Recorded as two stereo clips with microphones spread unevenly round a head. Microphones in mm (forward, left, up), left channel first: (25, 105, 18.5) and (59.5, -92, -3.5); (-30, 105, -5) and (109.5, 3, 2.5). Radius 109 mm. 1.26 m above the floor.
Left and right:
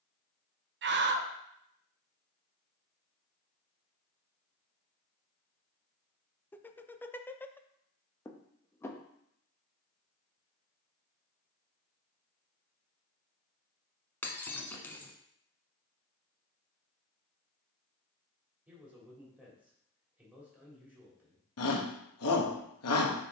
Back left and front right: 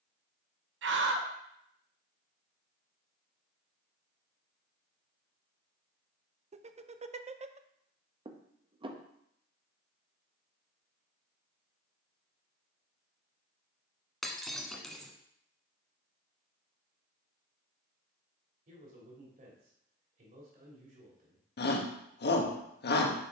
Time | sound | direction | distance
0.8 | a scream | 60° right | 1.0 m
6.5 | laughter | 20° left | 0.7 m
8.2 | dishes clattering | 25° left | 1.0 m
14.2 | breaking glass | 50° left | 1.2 m
18.7 | a man speaking | 5° left | 3 m
21.6 | a shout | 120° left | 1.3 m